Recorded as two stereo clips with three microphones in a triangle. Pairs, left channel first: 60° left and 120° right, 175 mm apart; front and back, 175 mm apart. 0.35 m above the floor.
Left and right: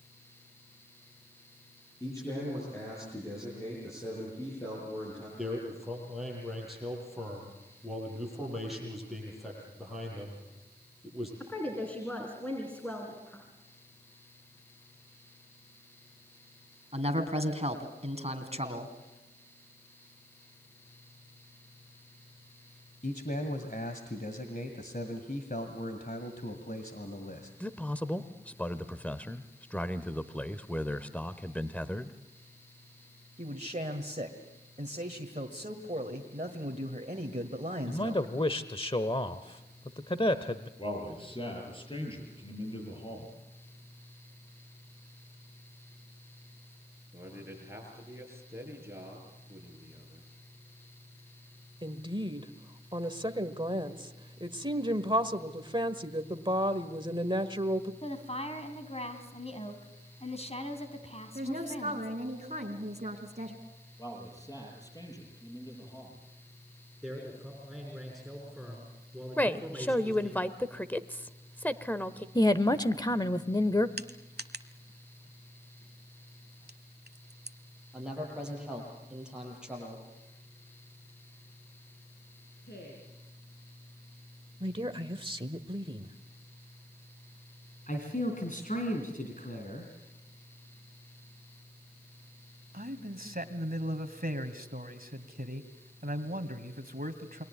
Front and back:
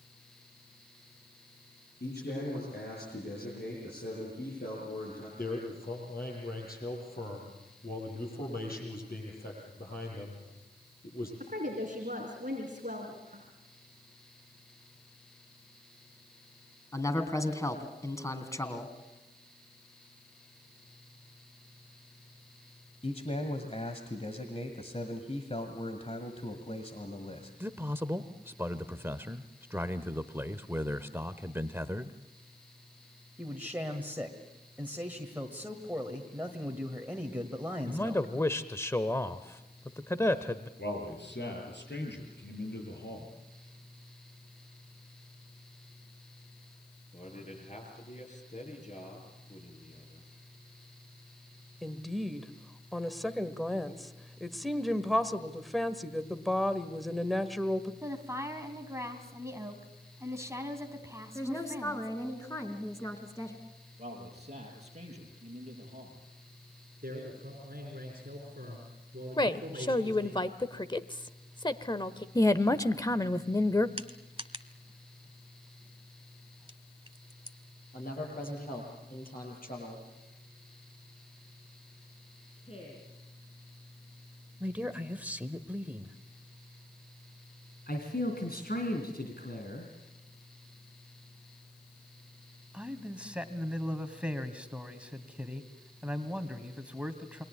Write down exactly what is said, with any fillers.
Each man was asked to designate the seven he felt were in touch. There, the front line ranks held firm while the new formation was being effected behind them. It was affrighted though she was, Wendy swelled. A never-present help in time of trouble. Each man was asked to designate the seven he felt were entitled to a place on the list. Is it possible? Sputtered the professor, striding to the place where their stock had been tethered. He would sham sick and say she felt so poorly nothing would do her any good but lion's milk. He might have wished to show off, but the cadet had been... While they sat, a stranger came into the hall. Why did it have to be a steady job, put in the other? Indeed, on a second glance, it seemed impossible to fancy that the body was in a natural... For the fire and the grass and the oak and the shadows of the past. There's no scholar in any clime who is not his debtor. While they sat, a stranger came into the hall. There, the front line ranks held firm. Ray, shall you invite the crickets? Said Colonel King. He had much in common with Ninger. A never-present help in time of trouble. Hey. My dear, I have seen it bleeding. I feel constrained to declare. I've been set in the middle of a fairy story, said Kitty, and I'm wondering if it's worth the trouble.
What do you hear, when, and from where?
2.0 s a man speaking: 15° right, 8 m
5.4 s a man speaking: 30° right, 9.5 m
11.4 s a woman speaking: 140° left, 3.5 m
16.9 s a man speaking: 70° right, 3 m
23.0 s a man speaking: 45° left, 1.8 m
27.6 s a man speaking: 125° left, 0.9 m
33.4 s a man speaking: 105° right, 1.8 m
37.9 s a man speaking: 60° left, 0.9 m
40.8 s a man speaking: straight ahead, 7 m
47.1 s a man speaking: 45° right, 6.5 m
51.8 s a woman speaking: 90° right, 1.4 m
58.0 s a woman speaking: 105° left, 3 m
61.4 s a woman speaking: 75° right, 3.5 m
64.0 s a man speaking: 130° left, 7.5 m
67.0 s a man speaking: 150° left, 5 m
69.4 s a woman speaking: 10° right, 0.9 m
72.3 s a woman speaking: 35° left, 0.8 m
74.0 s crushing: 125° right, 1.0 m
77.9 s a man speaking: 35° right, 7.5 m
82.6 s a woman speaking: 55° left, 5 m
84.6 s a man speaking: 110° right, 1.0 m
87.9 s a man speaking: 20° left, 3 m
92.7 s a man speaking: 100° right, 1.8 m